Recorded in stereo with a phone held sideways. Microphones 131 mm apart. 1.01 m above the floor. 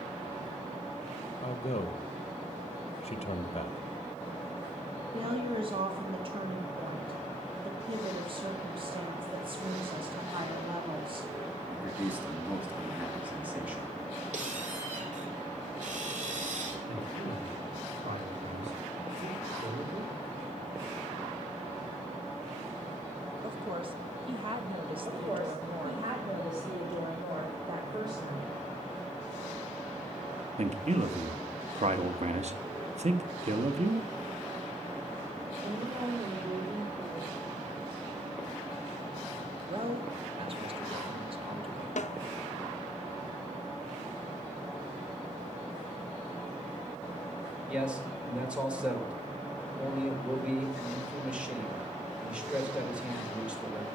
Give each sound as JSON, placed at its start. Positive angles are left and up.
{"t": 1.4, "sound": "a man speaking", "side_deg": 50, "distance_m": 1.1}
{"t": 5.1, "sound": "a woman speaking", "side_deg": -40, "distance_m": 1.7}
{"t": 11.7, "sound": "a man speaking", "side_deg": -10, "distance_m": 2.0}
{"t": 14.3, "sound": "a squeak", "side_deg": -65, "distance_m": 7.0}
{"t": 16.9, "sound": "a man speaking", "side_deg": -60, "distance_m": 2.5}
{"t": 23.4, "sound": "a woman speaking", "side_deg": -40, "distance_m": 1.5}
{"t": 25.1, "sound": "a woman speaking", "side_deg": -35, "distance_m": 2.5}
{"t": 30.6, "sound": "a man speaking", "side_deg": -60, "distance_m": 1.0}
{"t": 35.6, "sound": "a woman speaking", "side_deg": -45, "distance_m": 1.9}
{"t": 39.7, "sound": "a man speaking", "side_deg": -45, "distance_m": 1.5}
{"t": 42.0, "sound": "a snare drum", "side_deg": 65, "distance_m": 0.5}
{"t": 47.7, "sound": "a man speaking", "side_deg": -10, "distance_m": 3.0}